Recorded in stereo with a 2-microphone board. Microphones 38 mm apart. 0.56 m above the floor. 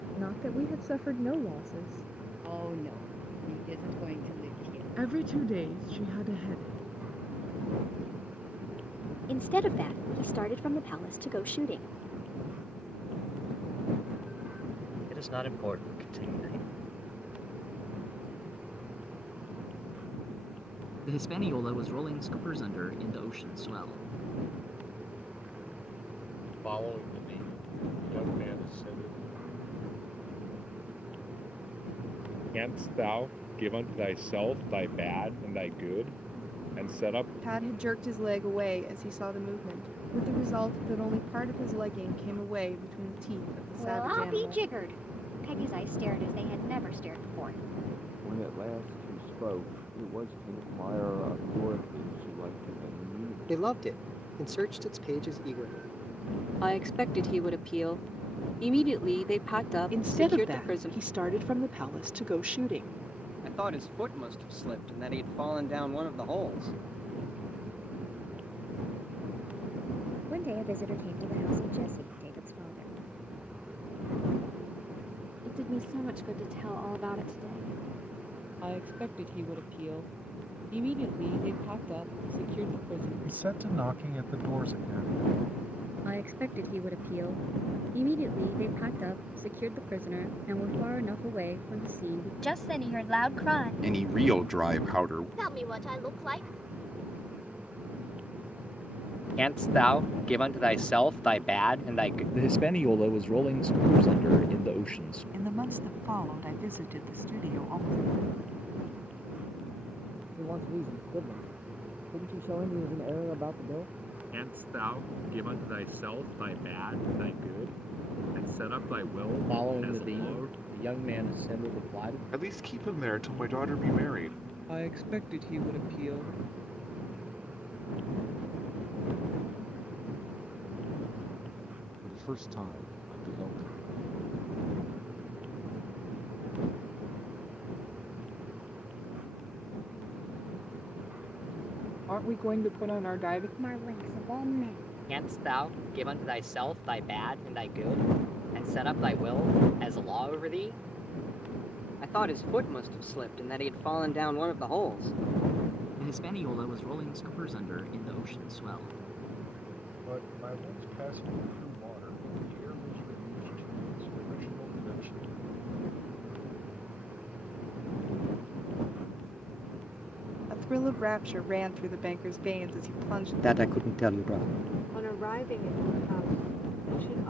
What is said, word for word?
Not that we have suffered no losses. Oh, no. He isn't going to live here. Every two days, she had a headache. Instead of that, he started from the palace to go shooting. It is not important, continuing. The Hispaniola was rolling scuppers under in the ocean swell. Following the beam, the young man ascended. Canst thou give unto thyself thy bad and thy good, and set up? Tad had jerked his leg away as he saw the movement, with the result that only part of his legging came away between the teeth of the savage well, I'll animal. Be jiggered. Peggy's eyes stared as they had never stared before. When at last he spoke, it was to inquire of Dorothy she liked it and knew. He loved it, and searched its pages eagerly. I expected he would appeal. Immediately, they packed up, Instead secured of that, the prison. He started from the palace to go shooting. I thought his foot must have slipped and that he had fallen down one of the holes. One day, a visitor came to the house of Jesse, David's father. It did me so much good to tell all about it today. I expected he would appeal. Immediately, they packed up, secured the prison. He set to knocking at the doors again. I expected he would appeal. Immediately, they packed up, secured the prisoner, and were far enough away from the scene. Just then he heard loud cries. Any real dry powder. Tell me what I look like. Canst thou give unto thyself thy bad and thy good? The Hispaniola was rolling scuppers under in the oceans. In the months that followed, I visited the studio often. He wants reasons, good ones. Couldn't you show him he was in error about the bill? Canst thou give unto thyself thy bad and thy good, and set up thy will? Following the beam, the young man ascended the flight. At least keep him there till my daughter be married. I expected he would appeal. For the first time, I beheld him. Aren't we going to put on our diving? Marlinks of all men. Canst thou give unto thyself thy bad and thy good, and set up thy will as a law over thee? I thought his foot must have slipped and that he had fallen down one of the holes. The Hispaniola was rolling scuppers under in the ocean swell. But by once passing through water, the air was reduced to its original dimension. A thrill of rapture ran through the banker's veins as he plunged. That I couldn't tell you, brother. On arriving at the house,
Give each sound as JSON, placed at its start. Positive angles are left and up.
{"t": 0.2, "sound": "a woman speaking", "side_deg": 0}
{"t": 2.4, "sound": "a woman speaking", "side_deg": -45}
{"t": 5.0, "sound": "a woman speaking", "side_deg": -30}
{"t": 9.3, "sound": "a woman speaking", "side_deg": 50}
{"t": 15.1, "sound": "a man speaking", "side_deg": 25}
{"t": 21.1, "sound": "a man speaking", "side_deg": 10}
{"t": 26.6, "sound": "a man speaking", "side_deg": 40}
{"t": 32.5, "sound": "a man speaking", "side_deg": -30}
{"t": 37.4, "sound": "a woman speaking", "side_deg": -30}
{"t": 43.8, "sound": "a woman speaking", "side_deg": -50}
{"t": 48.2, "sound": "a man speaking", "side_deg": -55}
{"t": 53.5, "sound": "a man speaking", "side_deg": 10}
{"t": 56.6, "sound": "a woman speaking", "side_deg": 20}
{"t": 59.9, "sound": "a woman speaking", "side_deg": -35}
{"t": 63.4, "sound": "a man speaking", "side_deg": -30}
{"t": 70.3, "sound": "a woman speaking", "side_deg": -65}
{"t": 75.5, "sound": "a woman speaking", "side_deg": -35}
{"t": 78.6, "sound": "a woman speaking", "side_deg": -45}
{"t": 83.2, "sound": "a man speaking", "side_deg": -50}
{"t": 86.0, "sound": "a woman speaking", "side_deg": -80}
{"t": 92.4, "sound": "a woman speaking", "side_deg": 10}
{"t": 93.8, "sound": "a man speaking", "side_deg": -5}
{"t": 95.4, "sound": "a woman speaking", "side_deg": 15}
{"t": 99.4, "sound": "a man speaking", "side_deg": 30}
{"t": 102.3, "sound": "a man speaking", "side_deg": 25}
{"t": 105.3, "sound": "a woman speaking", "side_deg": -80}
{"t": 110.4, "sound": "a man speaking", "side_deg": -85}
{"t": 114.3, "sound": "a man speaking", "side_deg": -70}
{"t": 119.5, "sound": "a man speaking", "side_deg": -45}
{"t": 122.3, "sound": "a man speaking", "side_deg": 0}
{"t": 124.7, "sound": "a woman speaking", "side_deg": -30}
{"t": 132.0, "sound": "a man speaking", "side_deg": -20}
{"t": 142.1, "sound": "a woman speaking", "side_deg": 25}
{"t": 143.6, "sound": "a woman speaking", "side_deg": -25}
{"t": 145.1, "sound": "a man speaking", "side_deg": -20}
{"t": 152.0, "sound": "a man speaking", "side_deg": 45}
{"t": 156.0, "sound": "a man speaking", "side_deg": 15}
{"t": 160.1, "sound": "a man speaking", "side_deg": -50}
{"t": 170.5, "sound": "a woman speaking", "side_deg": -30}
{"t": 173.4, "sound": "a man speaking", "side_deg": 25}
{"t": 174.9, "sound": "a woman speaking", "side_deg": 60}